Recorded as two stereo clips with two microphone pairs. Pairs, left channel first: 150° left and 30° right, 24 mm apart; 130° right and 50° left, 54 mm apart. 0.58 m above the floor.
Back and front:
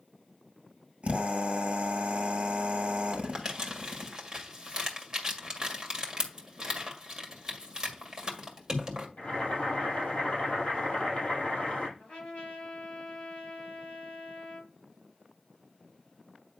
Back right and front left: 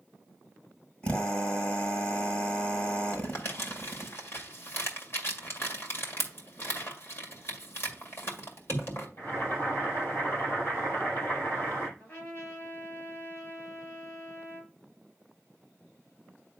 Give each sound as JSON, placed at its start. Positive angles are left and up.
{"t": 1.0, "sound": "a drill", "azimuth_deg": -65, "distance_m": 2.0}
{"t": 3.1, "sound": "crumpling", "azimuth_deg": -95, "distance_m": 2.0}
{"t": 9.2, "sound": "boiling", "azimuth_deg": -170, "distance_m": 6.0}
{"t": 12.0, "sound": "a trumpet", "azimuth_deg": -175, "distance_m": 5.0}